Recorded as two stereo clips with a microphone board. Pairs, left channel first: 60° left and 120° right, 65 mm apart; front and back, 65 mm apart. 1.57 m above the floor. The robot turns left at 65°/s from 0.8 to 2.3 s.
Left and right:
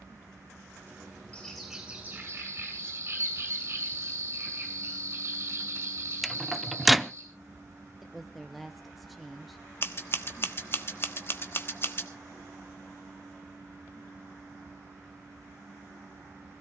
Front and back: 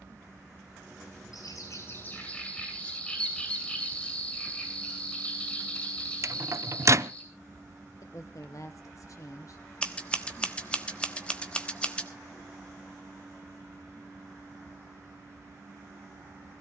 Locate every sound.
1.3 s a bird: 5° right, 7 m; by 7.2 s 70° right, 7 m
6.2 s a microwave: 150° left, 0.5 m
8.0 s a woman speaking: 30° right, 0.9 m
9.8 s scissors: 60° left, 1.2 m